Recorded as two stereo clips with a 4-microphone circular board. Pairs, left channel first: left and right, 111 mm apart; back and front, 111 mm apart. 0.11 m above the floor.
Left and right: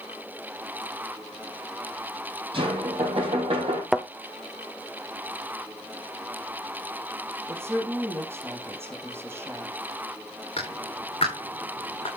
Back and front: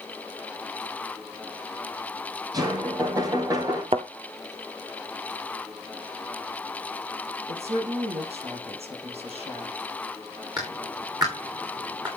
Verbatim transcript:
It certainly looks like it, so there's a shot.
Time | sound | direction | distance
2.5 | knocking | 55° right | 4.5 m
3.9 | a thud | 5° right | 0.8 m
7.5 | a woman speaking | 20° right | 5 m
10.6 | a clap | 55° left | 8 m